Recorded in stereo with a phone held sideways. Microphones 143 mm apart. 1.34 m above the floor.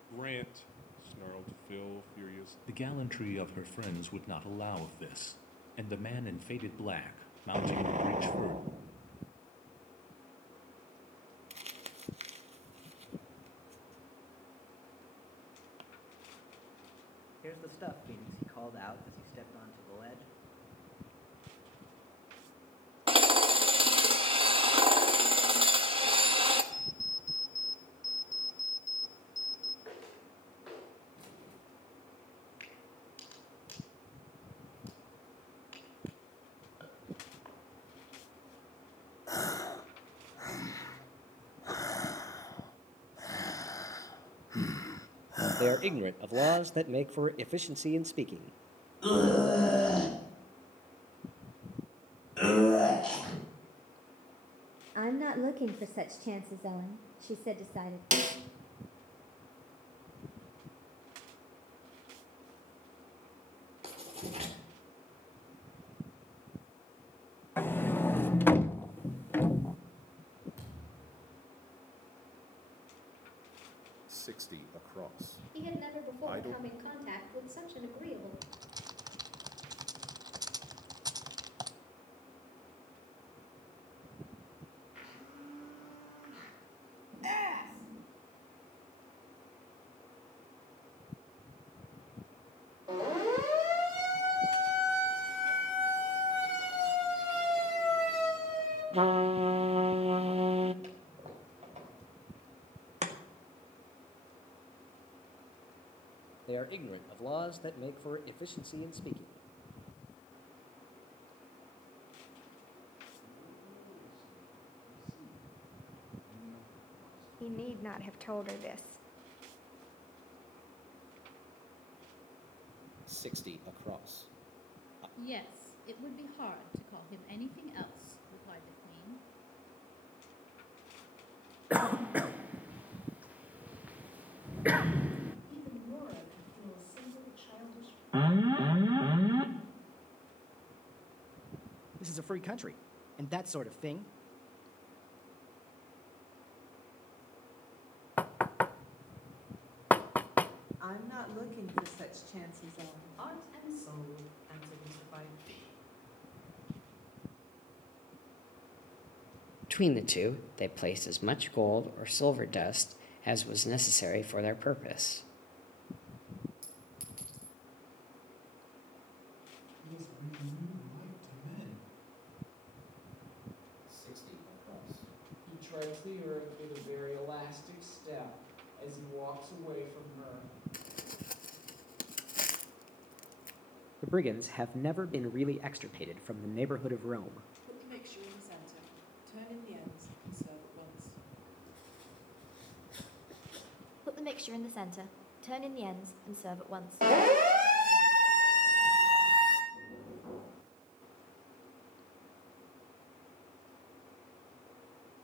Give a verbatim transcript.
Grant, snarled Phil, furious. The gallantry of her friends would not allow of this, and the man in faded black, mounting a breach fur. Here's the stuff, Phoenix, he called out as he stepped onto the ledge. They are ignorant of laws that make for efficiency in speaking. I'm not looking for such chances, Owen, she said decidedly. Sixty across. He had never before Idle. come in contact with such an agreeable. Ass! They are ignorant of laws that make for efficiency in speaking. He need not have told her this. Sixty across. Uh, yes, it would be hard to call him anything else, replied the Queen. This is a free country, and that sort of thing. I'm not looking for such chances, Owen. Heart and soul, answered Mister White. Between the two, they placed as much gold or silver dust as was necessary for their purpose. Treads the earth with a very elastic step as he walks away from her. The brigands have never been really extirpated from the neighborhood of Rome. Put the mixture in the center, turn in the ends, and serve at once. Put the mixture in the center, turn in the ends, and serve at once.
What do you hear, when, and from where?
0.1 s a man speaking: 65° left (ahead or behind), 0.8 m
2.7 s a man speaking: 65° left (ahead or behind), 0.9 m
7.5 s an explosion: 55° right (ahead or behind), 0.7 m
11.5 s crumpling: 50° right (ahead or behind), 0.8 m
17.4 s a man speaking: 15° left (ahead or behind), 1.8 m
23.1 s hammering: 40° right (ahead or behind), 1.1 m
26.7 s an alarm clock: 25° left (ahead or behind), 0.7 m
29.9 s footsteps: 5° left (ahead or behind), 7 m; by 30.9 s 5° right (ahead or behind), 7 m
31.2 s keys jangling: 35° right (ahead or behind), 6 m
32.6 s a crack: 15° left (ahead or behind), 5.5 m
39.3 s a gasp: 20° left (ahead or behind), 0.6 m
45.6 s a man speaking: 55° right (ahead or behind), 0.5 m
49.0 s a scream: 5° left (ahead or behind), 9 m
55.0 s a woman speaking: 60° right (ahead or behind), 0.8 m
58.1 s a snare drum: 60° right (ahead or behind), 1.6 m
63.8 s writing: 45° right (ahead or behind), 3.5 m
67.6 s a sliding door: 15° left (ahead or behind), 0.6 m
70.6 s a thud: 20° right (ahead or behind), 5.5 m
74.1 s a man speaking: 20° right (ahead or behind), 0.8 m
75.5 s a woman speaking: 65° right (ahead or behind), 4 m
78.4 s typing on a keyboard: 30° right (ahead or behind), 0.5 m
84.9 s a blender: 5° right (ahead or behind), 6.5 m
87.1 s a shout: 55° right (ahead or behind), 1.2 m
92.9 s a siren: 25° right (ahead or behind), 8 m; by 98.8 s centre (ahead or behind), 7.5 m
98.9 s a trumpet: 45° right (ahead or behind), 0.7 m
100.8 s a toilet flushing: 50° right (ahead or behind), 4.5 m
103.0 s chopping: 55° right (ahead or behind), 1.9 m
106.5 s a man speaking: 35° left (ahead or behind), 1.0 m
113.2 s a man speaking: 5° right (ahead or behind), 10 m
117.4 s a woman speaking: 10° left (ahead or behind), 1.1 m
123.1 s a man speaking: 50° right (ahead or behind), 1.0 m
125.2 s a woman speaking: 75° left (ahead or behind), 1.4 m
131.7 s a cough: 10° right (ahead or behind), 1.0 m
135.5 s a woman speaking: 5° left (ahead or behind), 7 m
138.1 s an alarm: 30° right (ahead or behind), 1.3 m
142.0 s a man speaking: 5° right (ahead or behind), 0.6 m
148.2 s knocking: 10° left (ahead or behind), 0.5 m
150.8 s a woman speaking: 20° right (ahead or behind), 3 m
153.2 s a woman speaking: 5° right (ahead or behind), 6 m
155.4 s whispering: 60° right (ahead or behind), 4 m
159.7 s a man speaking: 65° left (ahead or behind), 0.7 m
166.6 s a clink: 85° right, 4 m
169.8 s a man speaking: 55° right (ahead or behind), 6 m
173.9 s a man speaking: 30° right (ahead or behind), 7.5 m
175.5 s a woman speaking: 30° right (ahead or behind), 6.5 m
180.7 s crumpling: 75° left (ahead or behind), 0.7 m
184.0 s a man speaking: 10° right (ahead or behind), 0.5 m
187.7 s a woman speaking: 80° right, 3 m
191.4 s writing: 10° left (ahead or behind), 8.5 m
194.1 s a woman speaking: 10° right (ahead or behind), 1.2 m
197.0 s a siren: 70° right (ahead or behind), 4 m; by 199.6 s 25° right (ahead or behind), 2.5 m
199.7 s knocking: 15° left (ahead or behind), 10 m